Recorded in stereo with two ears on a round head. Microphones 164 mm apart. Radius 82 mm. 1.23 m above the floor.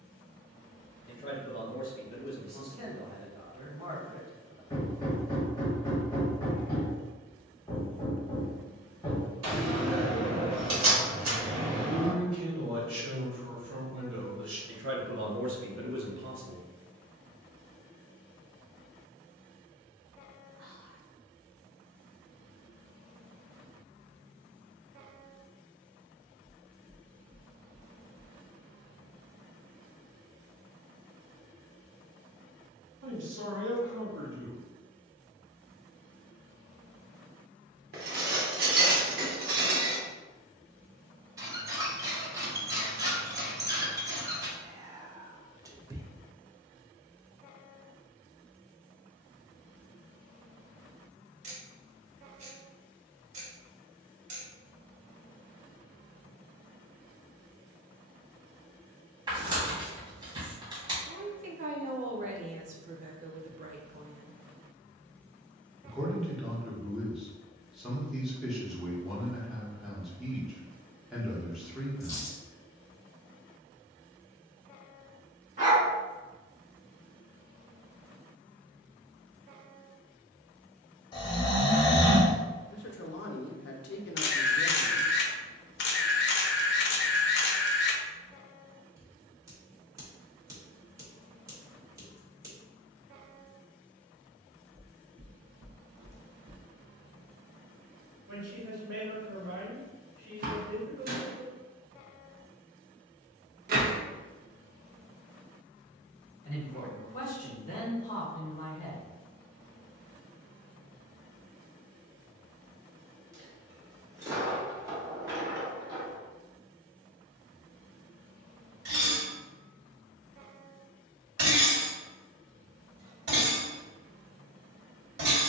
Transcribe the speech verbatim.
They tried to put on more speed, but it was Missus Kendall had a daughter, Margaret. Glimmering candlelight shone from her front window. The sh they tried to put on more speed, but it was impossible. I'm sorry I've conquered you. I think I know already, answered Rebecca with a bright plan. According to Doctor Buis, some of these fishes weigh one and a half pounds each, and others three pounds. Mister Trelawney had taken up his residence. When she has made up her mind, she's so difficult to put. An important question then popped into my head.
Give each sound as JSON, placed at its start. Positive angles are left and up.
{"t": 1.1, "sound": "a man speaking", "side_deg": 35, "distance_m": 0.8}
{"t": 2.4, "sound": "a man speaking", "side_deg": -35, "distance_m": 1.2}
{"t": 4.7, "sound": "hammering", "side_deg": 20, "distance_m": 1.2}
{"t": 9.4, "sound": "a door slam", "side_deg": -85, "distance_m": 1.4}
{"t": 11.8, "sound": "a man speaking", "side_deg": -65, "distance_m": 1.3}
{"t": 14.7, "sound": "a man speaking", "side_deg": -75, "distance_m": 0.9}
{"t": 20.6, "sound": "whispering", "side_deg": -75, "distance_m": 0.6}
{"t": 26.4, "sound": "footsteps", "side_deg": -40, "distance_m": 1.7}
{"t": 33.0, "sound": "a man speaking", "side_deg": -70, "distance_m": 1.1}
{"t": 37.9, "sound": "dishes clattering", "side_deg": -55, "distance_m": 0.9}
{"t": 41.4, "sound": "a squeak", "side_deg": -20, "distance_m": 0.7}
{"t": 44.6, "sound": "whispering", "side_deg": -20, "distance_m": 0.5}
{"t": 51.4, "sound": "ticking", "side_deg": -40, "distance_m": 0.9}
{"t": 59.3, "sound": "tearing paper", "side_deg": -25, "distance_m": 1.3}
{"t": 61.1, "sound": "a woman speaking", "side_deg": -40, "distance_m": 0.6}
{"t": 65.8, "sound": "a man speaking", "side_deg": 0, "distance_m": 0.9}
{"t": 72.0, "sound": "a dropped coin", "side_deg": 20, "distance_m": 1.4}
{"t": 75.6, "sound": "a dog barking", "side_deg": -40, "distance_m": 1.0}
{"t": 81.1, "sound": "snoring", "side_deg": 25, "distance_m": 0.7}
{"t": 82.7, "sound": "a man speaking", "side_deg": 60, "distance_m": 0.6}
{"t": 84.2, "sound": "a camera shutter", "side_deg": 65, "distance_m": 0.6}
{"t": 89.0, "sound": "scissors", "side_deg": -20, "distance_m": 1.2}
{"t": 94.8, "sound": "footsteps", "side_deg": -40, "distance_m": 1.9}
{"t": 98.3, "sound": "a woman speaking", "side_deg": -65, "distance_m": 1.6}
{"t": 100.4, "sound": "a door slam", "side_deg": -50, "distance_m": 0.7}
{"t": 106.4, "sound": "a man speaking", "side_deg": 20, "distance_m": 1.1}
{"t": 113.3, "sound": "a dropped coin", "side_deg": -15, "distance_m": 1.0}
{"t": 118.8, "sound": "dishes clattering", "side_deg": -60, "distance_m": 1.6}